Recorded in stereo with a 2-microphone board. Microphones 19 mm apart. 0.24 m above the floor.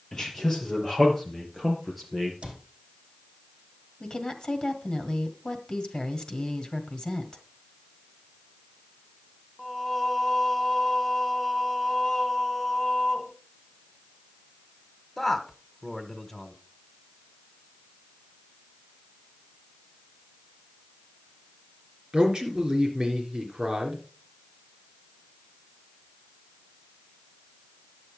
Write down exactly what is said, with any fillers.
And she kisses and hugs me, comforts me. We cannot say definitely what these various deities represent. Stop! Roared Little John. Don't you believe me? He cried.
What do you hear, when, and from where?
0.1 s a man speaking: 25° left (ahead or behind), 6 m; by 2.3 s centre (ahead or behind), 5.5 m
2.4 s a cupboard door: 55° right (ahead or behind), 2.5 m
4.0 s a woman speaking: 45° left (ahead or behind), 1.9 m
9.6 s singing: 10° left (ahead or behind), 1.0 m
15.2 s a man speaking: 10° left (ahead or behind), 1.1 m
22.1 s a man speaking: 35° right (ahead or behind), 3.5 m